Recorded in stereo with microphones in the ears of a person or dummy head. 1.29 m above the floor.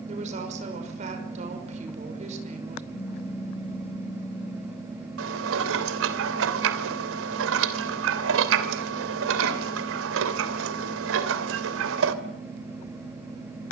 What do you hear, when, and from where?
0.1 s a woman speaking: 50° right (ahead or behind), 5.5 m
2.9 s a pop: 20° left (ahead or behind), 1.8 m
5.2 s dishes clattering: 80° right, 3 m